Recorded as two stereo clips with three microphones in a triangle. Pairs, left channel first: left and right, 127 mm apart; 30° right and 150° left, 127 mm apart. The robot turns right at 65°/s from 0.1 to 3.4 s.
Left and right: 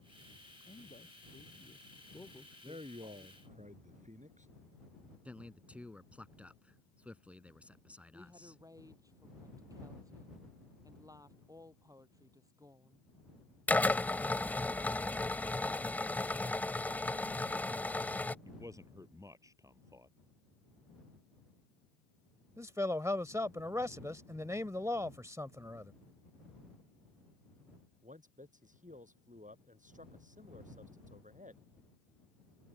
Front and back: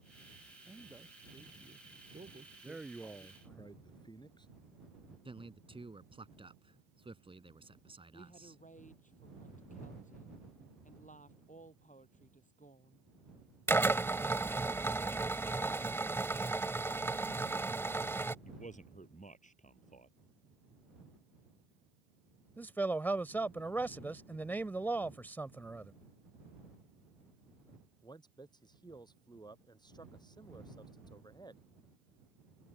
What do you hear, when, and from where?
0.7 s a man speaking: 60° left; by 3.6 s 125° right
2.6 s a man speaking: 135° right; by 4.5 s 85° right
5.2 s a man speaking: 170° right
8.1 s a woman speaking: 30° right
13.7 s a drill: 25° left
18.4 s a man speaking: 25° right
22.6 s a man speaking: 80° right
28.0 s a man speaking: 85° right